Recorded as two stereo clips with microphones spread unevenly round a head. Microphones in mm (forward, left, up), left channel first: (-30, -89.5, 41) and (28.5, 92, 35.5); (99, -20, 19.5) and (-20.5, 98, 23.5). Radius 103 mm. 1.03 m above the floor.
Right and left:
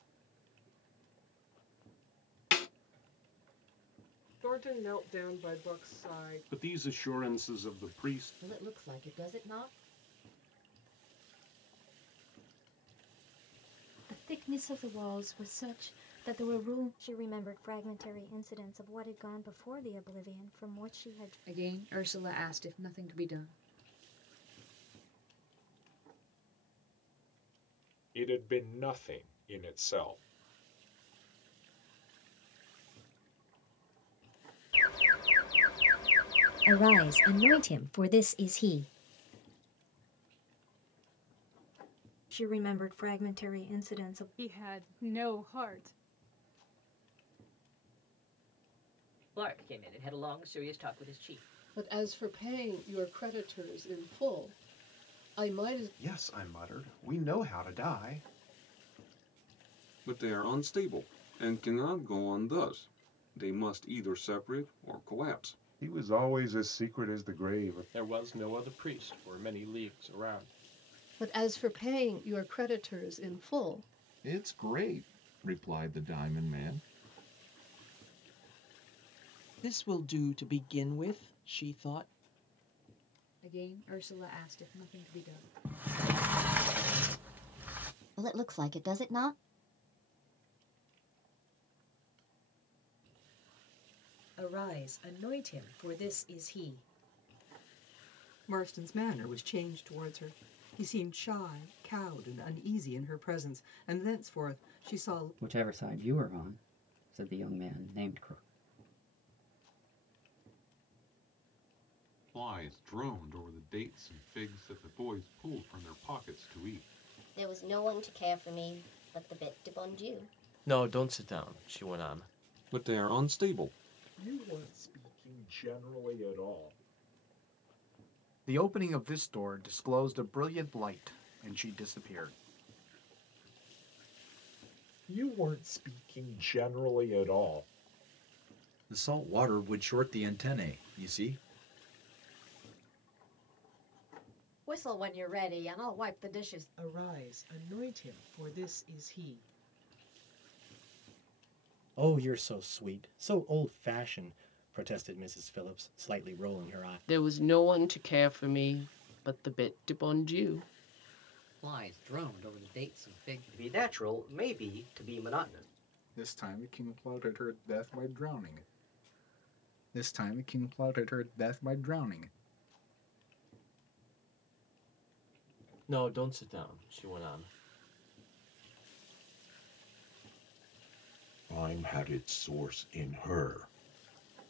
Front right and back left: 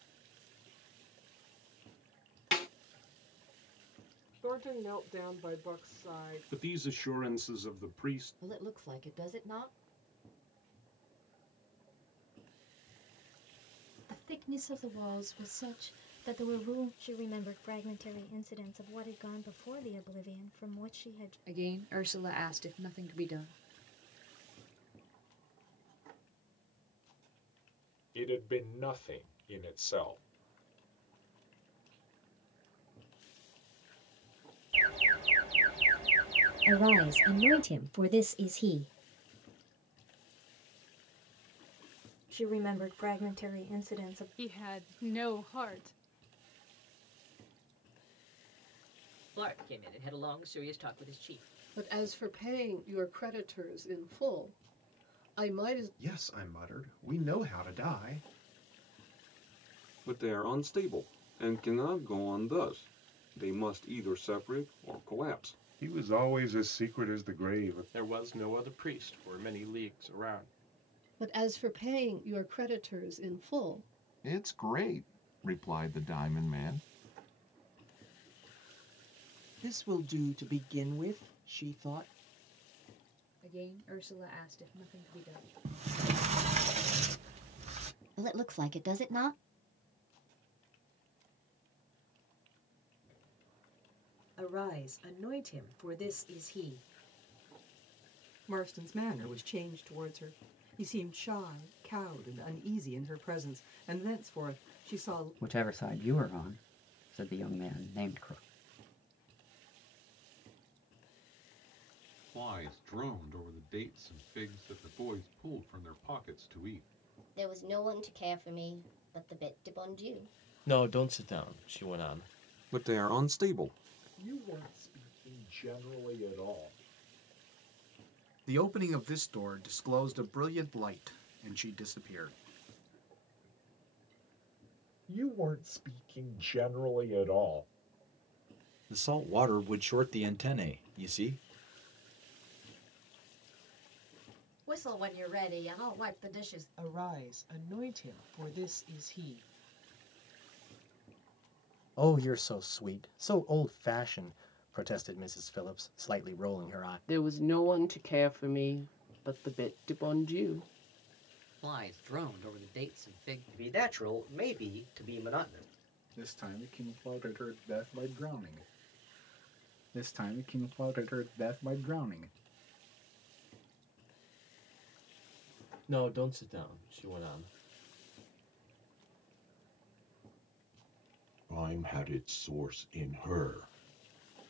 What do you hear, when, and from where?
2.5 s a snare drum: 135° right, 1.2 m
4.4 s a woman speaking: 155° right, 1.4 m
6.5 s a man speaking: 170° left, 1.5 m
8.4 s a woman speaking: 95° left, 1.0 m
14.1 s a woman speaking: 150° left, 1.6 m
17.0 s a woman speaking: 45° right, 0.6 m
21.5 s a woman speaking: 105° left, 0.8 m
28.1 s a man speaking: 80° right, 0.9 m
34.7 s an alarm: 175° right, 1.6 m
36.7 s a woman speaking: 160° right, 0.6 m
42.3 s a woman speaking: 145° right, 1.4 m
44.4 s a woman speaking: 20° left, 0.6 m
49.4 s a man speaking: 150° left, 1.3 m
51.8 s a woman speaking: 135° left, 1.2 m
56.0 s a man speaking: 175° left, 1.5 m
60.1 s a man speaking: 135° right, 1.3 m
65.8 s a man speaking: 140° left, 0.7 m
67.9 s a man speaking: 120° left, 1.0 m
71.2 s a woman speaking: 165° left, 0.7 m
74.2 s a man speaking: 35° left, 0.6 m
79.6 s a woman speaking: 160° right, 0.6 m
83.4 s a woman speaking: 135° right, 1.0 m
85.7 s a sliding door: 145° left, 0.6 m
88.2 s a woman speaking: 130° left, 0.7 m
94.4 s a woman speaking: 140° right, 1.7 m
98.5 s a woman speaking: 140° right, 1.0 m
105.4 s a man speaking: 35° left, 0.7 m
112.3 s a man speaking: 155° left, 1.8 m
117.4 s a woman speaking: 165° right, 1.4 m
120.7 s a man speaking: 20° right, 0.6 m
122.7 s a man speaking: 85° left, 0.5 m
124.2 s a man speaking: 140° right, 1.5 m
128.5 s a man speaking: 155° left, 0.7 m
135.1 s a man speaking: 155° right, 1.4 m
138.9 s a man speaking: 90° left, 0.7 m
144.7 s a woman speaking: 155° left, 1.6 m
146.8 s a woman speaking: 75° left, 1.1 m
152.0 s a man speaking: 20° left, 0.5 m
157.1 s a woman speaking: 120° right, 0.6 m
161.6 s a man speaking: 120° left, 0.8 m
163.5 s a man speaking: 155° left, 1.5 m
166.2 s a man speaking: 140° right, 1.0 m
169.9 s a man speaking: 145° right, 0.6 m
175.9 s a man speaking: 170° right, 1.3 m
181.5 s a man speaking: 155° right, 1.2 m